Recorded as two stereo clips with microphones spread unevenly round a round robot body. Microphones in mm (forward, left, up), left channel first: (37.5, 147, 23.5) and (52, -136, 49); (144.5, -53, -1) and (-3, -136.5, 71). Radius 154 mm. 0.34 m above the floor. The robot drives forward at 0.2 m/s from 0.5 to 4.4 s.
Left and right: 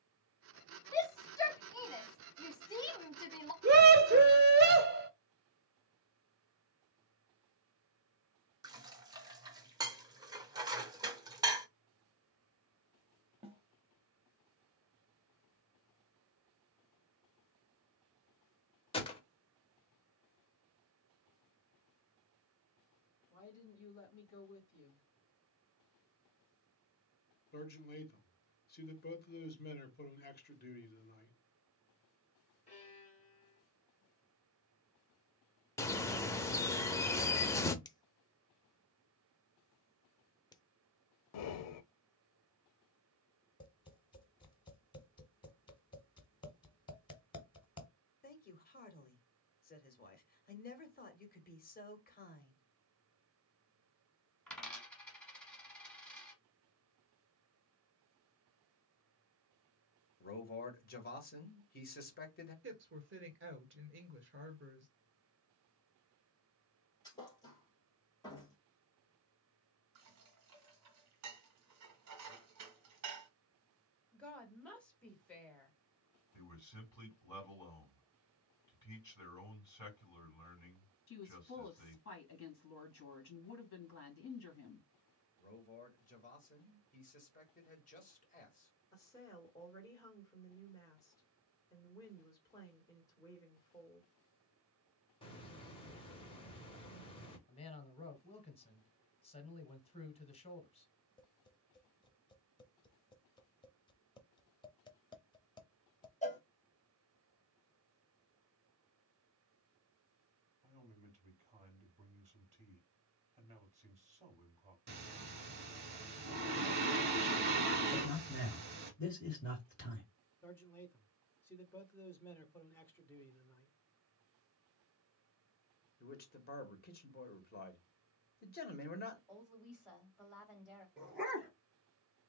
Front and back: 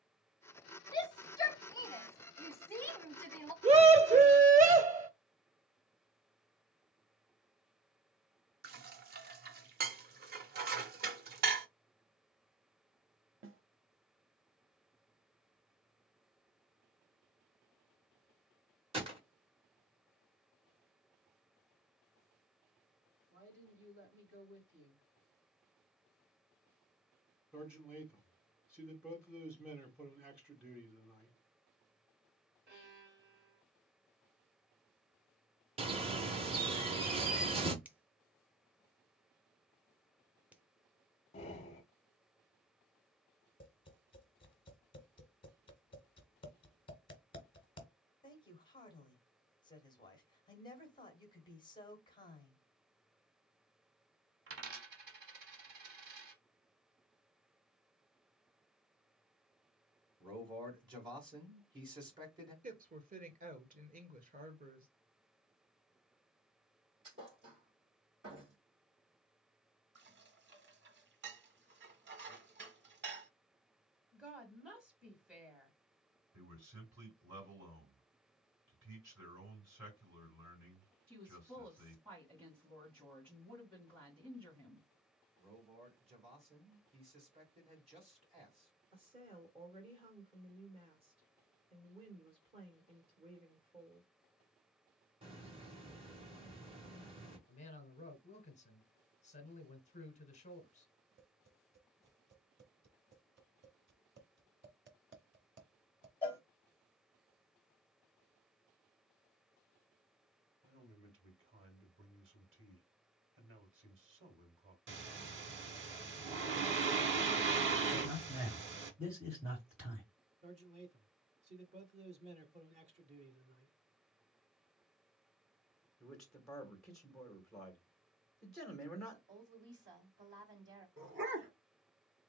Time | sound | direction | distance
0.9 | a shout | 25° left | 1.4 m
3.6 | a scream | 80° right | 0.9 m
8.6 | dishes clattering | 160° right | 0.6 m
13.4 | a snare drum | 160° right | 0.6 m
18.9 | a gunshot | 135° left | 1.1 m
23.3 | a woman speaking | 170° left | 3 m
27.5 | a man speaking | 95° left | 1.2 m
32.7 | a violin | 160° left | 3 m
35.8 | a bird | 140° left | 0.5 m
37.9 | a finger snap | 70° left | 0.6 m
41.3 | breathing | 70° left | 0.5 m
43.6 | tapping | 30° left | 1.6 m
48.2 | a man speaking | 55° left | 1.5 m
54.5 | a dropped coin | straight behind | 0.8 m
60.2 | a man speaking | 125° left | 1.4 m
62.6 | a woman speaking | 105° right | 1.6 m
67.0 | a thud | 170° left | 1.7 m
70.0 | dishes clattering | 120° right | 1.2 m
74.1 | a woman speaking | 30° left | 1.5 m
76.3 | a man speaking | 170° left | 3.5 m
81.1 | a woman speaking | 135° left | 2 m
85.4 | a man speaking | 135° left | 1.6 m
88.9 | a woman speaking | 140° left | 1.4 m
95.2 | a hiss | 135° left | 1.2 m
97.5 | a man speaking | 30° left | 1.5 m
101.2 | tapping | 160° left | 0.7 m
106.2 | a cowbell | 60° left | 1.6 m
110.6 | a man speaking | 155° right | 1.8 m
114.9 | breathing | 145° right | 0.9 m
117.9 | a man speaking | 150° left | 2.5 m
120.4 | a man speaking | 150° left | 0.8 m
126.0 | a man speaking | 85° left | 1.3 m
129.3 | a woman speaking | straight behind | 2.5 m
131.0 | a dog barking | 175° right | 1.2 m